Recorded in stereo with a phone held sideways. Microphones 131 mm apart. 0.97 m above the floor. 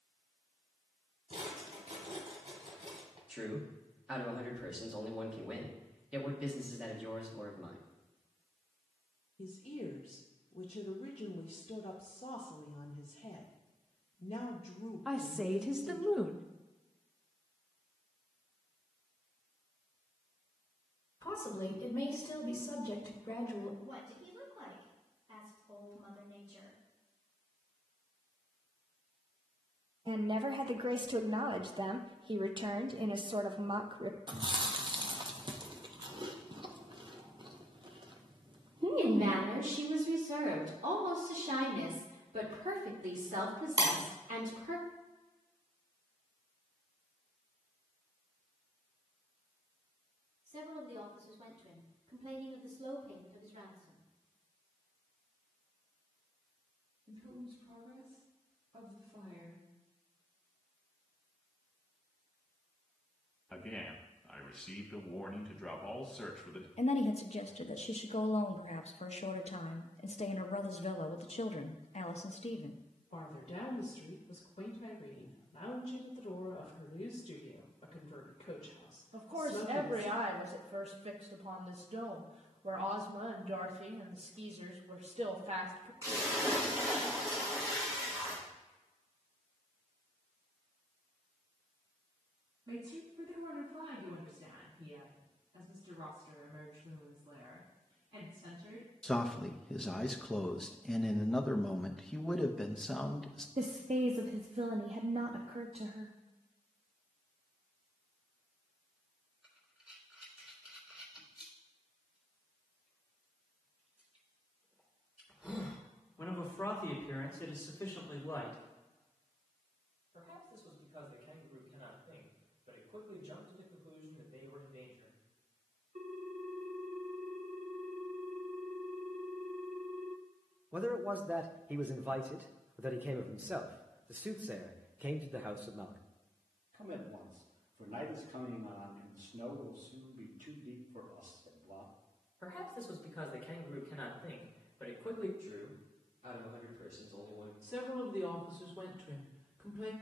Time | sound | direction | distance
1.3 | a drawer | 55° right (ahead or behind) | 1.6 m
3.3 | a man speaking | 5° right (ahead or behind) | 1.6 m
9.4 | a woman speaking | 45° left (ahead or behind) | 0.8 m
15.1 | a woman speaking | 5° right (ahead or behind) | 0.7 m
21.2 | a woman speaking | 20° left (ahead or behind) | 1.4 m
23.8 | a woman speaking | 40° right (ahead or behind) | 2 m
30.1 | a woman speaking | 40° right (ahead or behind) | 0.6 m
34.3 | chewing | 40° right (ahead or behind) | 0.6 m
39.0 | a woman speaking | 75° right (ahead or behind) | 1.7 m
43.8 | breaking glass | 25° right (ahead or behind) | 1.1 m
50.5 | a woman speaking | 60° right (ahead or behind) | 1.8 m
57.1 | a woman speaking | 45° right (ahead or behind) | 1.5 m
63.5 | a man speaking | 5° left (ahead or behind) | 0.8 m
66.8 | a woman speaking | 55° left (ahead or behind) | 0.6 m
73.1 | a woman speaking | 40° left (ahead or behind) | 1.0 m
79.1 | a woman speaking | 55° right (ahead or behind) | 1.0 m
86.0 | a splash | 25° right (ahead or behind) | 1.9 m
92.7 | a woman speaking | 50° right (ahead or behind) | 1.5 m
99.0 | a man speaking | 5° left (ahead or behind) | 0.6 m
103.6 | a woman speaking | 55° right (ahead or behind) | 0.5 m
109.4 | breathing | 5° right (ahead or behind) | 2.0 m
116.2 | a man speaking | 15° left (ahead or behind) | 2 m
120.1 | a man speaking | 75° right (ahead or behind) | 3.5 m
126.0 | a ringtone | 50° right (ahead or behind) | 0.7 m
130.7 | a man speaking | 15° right (ahead or behind) | 0.6 m
136.7 | a man speaking | 75° right (ahead or behind) | 1.5 m
142.4 | a man speaking | 10° left (ahead or behind) | 1.6 m
145.4 | a man speaking | 65° right (ahead or behind) | 3 m
147.6 | a woman speaking | 15° right (ahead or behind) | 2.0 m